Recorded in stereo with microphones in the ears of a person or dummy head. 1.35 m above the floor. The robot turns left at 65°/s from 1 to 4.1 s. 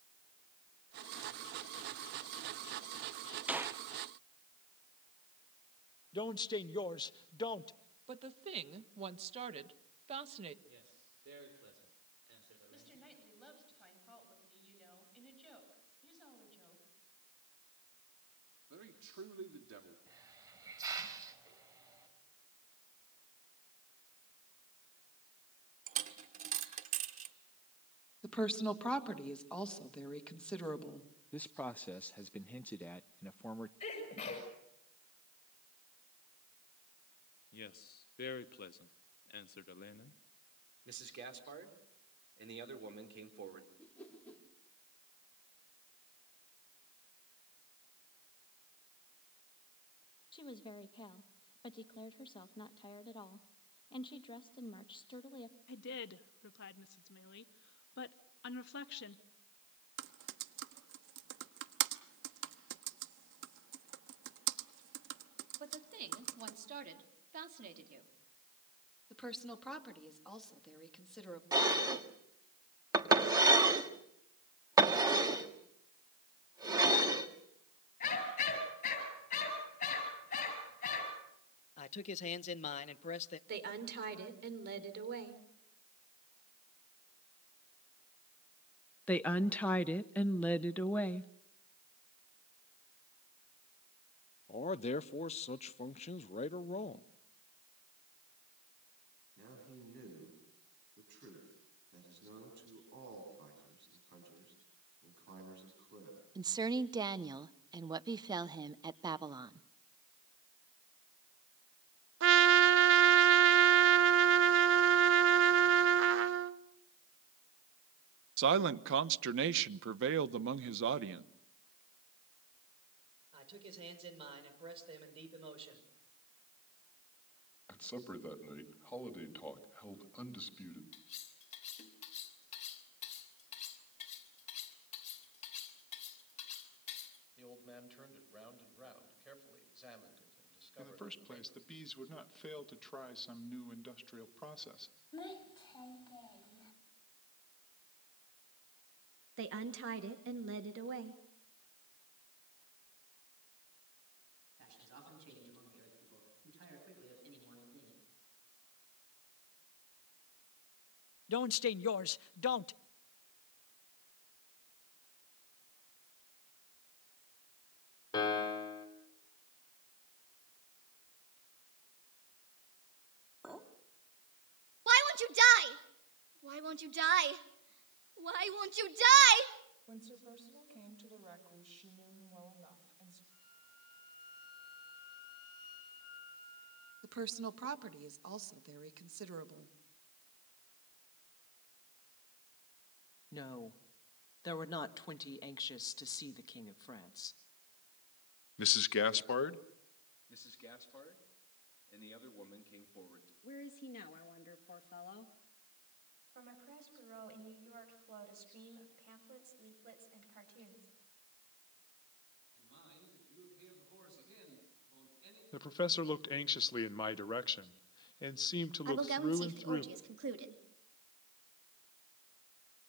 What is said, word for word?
Don't stain yours. Don't. But the thing, once started, fascinating. Yes, very pleasant. Answer the Mister Knightley loves to find fault with me, you know, in a joke. Here's all a joke. Very truly the devil. The personal property is also very considerable. This process has been hinted at in a former... Yes, very pleasant, answered Elena. Missus Gaspard and the other woman came forward. She was very pale, but declared herself not tired at all, and she dressed and marched sturdily up. I did, replied Missus Maylie, but on reflection... But the thing, once started, fascinated you. The personal property is also very considerable. I took his hands in mine and pressed them. They untied it and led it away. They untied it and led it away. Are therefore such functions right or wrong? Now he knew the truth that is known to all fighters and hunters and climbers of cliff. Concerning Daniel and what befell him at Babylon. Silent consternation prevailed among his audience. I took his hands in mine and pressed them in deep emotion. At supper that night, holiday talk held undisputed. The old man turned it round and round, carefully examined it, and discovered... In the first place, the bees would not fail to try some new industrial process. They untied it and led it away. Fashions often change among the earth people, who tire quickly of any one thing. Don't stain yours. Don't. Why won't you die? Why won't you die? Why won't you die? When Sir Percival came to the recluse, she knew him well enough. And the personal property is also very considerable. No, there were not twenty anxious to see the King of France. Missus Gaspard? Missus Gaspard and the other woman came forward. Where is he now, I wonder, poor fellow? From a press bureau in New York flowed a stream of pamphlets, leaflets, and cartoons. And mind, if you appear before us again on any... The professor looked anxiously in my direction and seemed to look through and through. I will go and see if the orgy is concluded.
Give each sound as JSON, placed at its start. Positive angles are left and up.
{"t": 3.5, "sound": "a gunshot", "side_deg": -5, "distance_m": 0.6}
{"t": 6.1, "sound": "a man speaking", "side_deg": 25, "distance_m": 0.8}
{"t": 8.1, "sound": "a woman speaking", "side_deg": -30, "distance_m": 1.4}
{"t": 10.7, "sound": "a man speaking", "side_deg": -90, "distance_m": 4.0}
{"t": 12.7, "sound": "a woman speaking", "side_deg": 5, "distance_m": 9.0}
{"t": 18.7, "sound": "a man speaking", "side_deg": -75, "distance_m": 2.5}
{"t": 20.1, "sound": "a hiss", "side_deg": -15, "distance_m": 3.5}
{"t": 25.9, "sound": "a dropped coin", "side_deg": -40, "distance_m": 1.5}
{"t": 28.2, "sound": "a woman speaking", "side_deg": 5, "distance_m": 1.7}
{"t": 31.3, "sound": "a man speaking", "side_deg": 10, "distance_m": 0.5}
{"t": 33.8, "sound": "a sneeze", "side_deg": 40, "distance_m": 7.5}
{"t": 37.5, "sound": "a man speaking", "side_deg": 50, "distance_m": 0.8}
{"t": 40.9, "sound": "a man speaking", "side_deg": -60, "distance_m": 3.5}
{"t": 43.8, "sound": "a whoosh", "side_deg": 15, "distance_m": 4.0}
{"t": 50.3, "sound": "a woman speaking", "side_deg": 25, "distance_m": 1.4}
{"t": 55.7, "sound": "a woman speaking", "side_deg": 65, "distance_m": 1.0}
{"t": 60.0, "sound": "typing on a keyboard", "side_deg": -65, "distance_m": 1.1}
{"t": 65.6, "sound": "a woman speaking", "side_deg": -50, "distance_m": 3.0}
{"t": 69.1, "sound": "a woman speaking", "side_deg": 5, "distance_m": 2.5}
{"t": 71.5, "sound": "dishes clattering", "side_deg": -20, "distance_m": 1.5}
{"t": 78.0, "sound": "a dog barking", "side_deg": 50, "distance_m": 5.5}
{"t": 81.8, "sound": "a man speaking", "side_deg": 40, "distance_m": 0.9}
{"t": 83.5, "sound": "a woman speaking", "side_deg": -55, "distance_m": 3.5}
{"t": 89.1, "sound": "a woman speaking", "side_deg": 10, "distance_m": 0.7}
{"t": 94.5, "sound": "a man speaking", "side_deg": 30, "distance_m": 0.6}
{"t": 99.4, "sound": "a man speaking", "side_deg": -65, "distance_m": 8.0}
{"t": 106.3, "sound": "a woman speaking", "side_deg": -20, "distance_m": 0.9}
{"t": 112.2, "sound": "a trumpet", "side_deg": -65, "distance_m": 1.1}
{"t": 118.4, "sound": "a man speaking", "side_deg": -70, "distance_m": 1.0}
{"t": 123.3, "sound": "a man speaking", "side_deg": -30, "distance_m": 6.5}
{"t": 127.7, "sound": "a man speaking", "side_deg": 10, "distance_m": 2.5}
{"t": 130.9, "sound": "cutlery clinking", "side_deg": 45, "distance_m": 4.0}
{"t": 137.4, "sound": "a man speaking", "side_deg": 0, "distance_m": 6.5}
{"t": 140.8, "sound": "a man speaking", "side_deg": 5, "distance_m": 2.0}
{"t": 145.1, "sound": "a child speaking", "side_deg": 20, "distance_m": 2.0}
{"t": 149.4, "sound": "a woman speaking", "side_deg": -70, "distance_m": 1.4}
{"t": 154.6, "sound": "a man speaking", "side_deg": -85, "distance_m": 9.5}
{"t": 161.3, "sound": "a man speaking", "side_deg": 85, "distance_m": 0.5}
{"t": 168.1, "sound": "a piano", "side_deg": 25, "distance_m": 3.0}
{"t": 173.4, "sound": "a clink", "side_deg": -5, "distance_m": 2.5}
{"t": 174.9, "sound": "a shout", "side_deg": -60, "distance_m": 1.3}
{"t": 179.9, "sound": "a woman speaking", "side_deg": -35, "distance_m": 5.0}
{"t": 183.3, "sound": "a flute", "side_deg": 35, "distance_m": 8.5}
{"t": 187.0, "sound": "a woman speaking", "side_deg": -80, "distance_m": 1.6}
{"t": 193.3, "sound": "a woman speaking", "side_deg": 25, "distance_m": 1.5}
{"t": 198.6, "sound": "a man speaking", "side_deg": 75, "distance_m": 1.0}
{"t": 200.3, "sound": "a man speaking", "side_deg": 20, "distance_m": 3.0}
{"t": 203.4, "sound": "a woman speaking", "side_deg": 45, "distance_m": 1.3}
{"t": 206.3, "sound": "a woman speaking", "side_deg": -50, "distance_m": 6.5}
{"t": 212.5, "sound": "a man speaking", "side_deg": -85, "distance_m": 9.5}
{"t": 215.5, "sound": "a man speaking", "side_deg": 25, "distance_m": 1.0}
{"t": 218.8, "sound": "a woman speaking", "side_deg": -75, "distance_m": 3.0}